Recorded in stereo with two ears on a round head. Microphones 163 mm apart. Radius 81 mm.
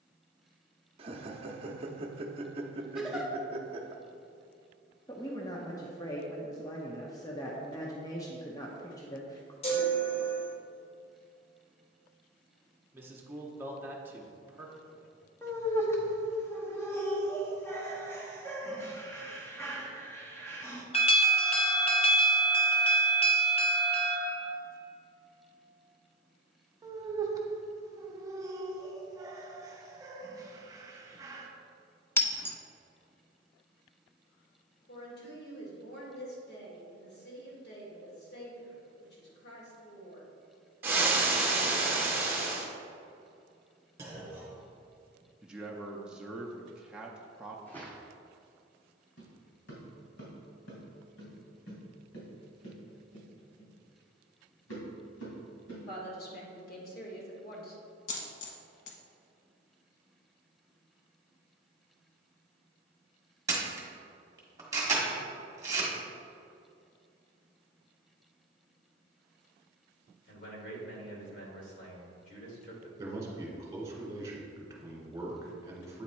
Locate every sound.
1.0 s laughter: 30° right (ahead or behind), 0.8 m
3.0 s a giggle: 5° right (ahead or behind), 1.2 m
5.1 s a woman speaking: 20° left (ahead or behind), 0.7 m
9.6 s a chime: 35° left (ahead or behind), 1.3 m
12.9 s a man speaking: 15° right (ahead or behind), 0.9 m
15.4 s laughter: 15° left (ahead or behind), 0.9 m
20.9 s an alarm: 30° left (ahead or behind), 0.8 m
26.8 s laughter: 20° right (ahead or behind), 0.8 m
32.2 s breaking glass: 15° left (ahead or behind), 0.5 m
34.9 s a woman speaking: 60° left (ahead or behind), 2.0 m
40.8 s frying: 10° right (ahead or behind), 1.2 m
44.0 s a clunk: 15° right (ahead or behind), 2 m
45.4 s a man speaking: 5° right (ahead or behind), 0.5 m
47.7 s footsteps: 10° left (ahead or behind), 1.9 m
49.2 s footsteps: 65° left (ahead or behind), 2 m; by 55.8 s 85° left, 5.5 m
55.9 s a woman speaking: 55° left (ahead or behind), 1.6 m
58.1 s a dropped coin: 65° left (ahead or behind), 1.0 m
63.5 s a camera shutter: 15° right (ahead or behind), 1.5 m
70.3 s a man speaking: 65° left (ahead or behind), 2.5 m
73.0 s a man speaking: 20° right (ahead or behind), 1.9 m